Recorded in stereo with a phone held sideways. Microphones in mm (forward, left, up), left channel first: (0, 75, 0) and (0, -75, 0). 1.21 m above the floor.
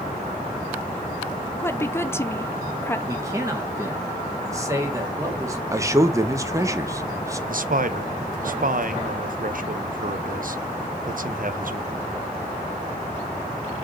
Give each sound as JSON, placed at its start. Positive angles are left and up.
{"t": 1.6, "sound": "a woman speaking", "side_deg": 15, "distance_m": 0.6}
{"t": 3.1, "sound": "a man speaking", "side_deg": -20, "distance_m": 1.9}
{"t": 5.7, "sound": "a man speaking", "side_deg": -20, "distance_m": 1.0}
{"t": 7.5, "sound": "a man speaking", "side_deg": -60, "distance_m": 0.6}